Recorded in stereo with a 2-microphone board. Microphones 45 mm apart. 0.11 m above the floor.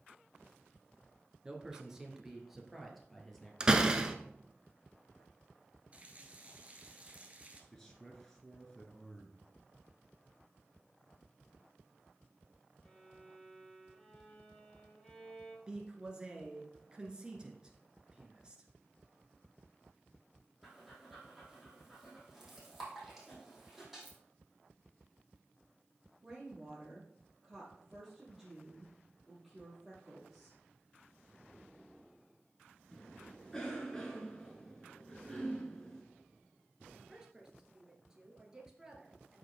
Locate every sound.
1.4 s a man speaking: 20° right (ahead or behind), 1.5 m; by 3.5 s 5° left (ahead or behind), 2 m
3.6 s a door slam: 20° right (ahead or behind), 0.8 m
5.9 s a running tap: 30° right (ahead or behind), 1.4 m
7.7 s a man speaking: 10° left (ahead or behind), 1.2 m
12.8 s a violin: 15° left (ahead or behind), 3 m
15.7 s a man speaking: 20° right (ahead or behind), 1.4 m
20.6 s breathing: 5° right (ahead or behind), 4 m
26.2 s a woman speaking: 5° right (ahead or behind), 3.5 m
32.9 s a cough: 10° left (ahead or behind), 1.4 m
37.1 s a woman speaking: 15° right (ahead or behind), 1.9 m